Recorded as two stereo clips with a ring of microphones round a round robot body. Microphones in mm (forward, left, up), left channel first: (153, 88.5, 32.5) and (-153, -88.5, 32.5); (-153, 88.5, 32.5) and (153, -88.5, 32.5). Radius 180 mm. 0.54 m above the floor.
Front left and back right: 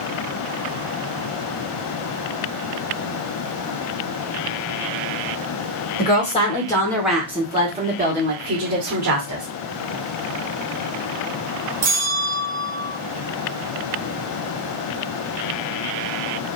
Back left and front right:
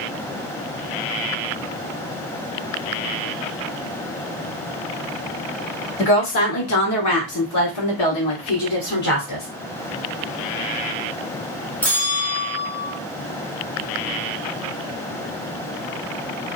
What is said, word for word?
The girls silently donned their wraps and fled from the building like fugitives from justice.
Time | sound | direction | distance
6.0 | a woman speaking | 95° left | 2.0 m
11.8 | a bell | 125° right | 2 m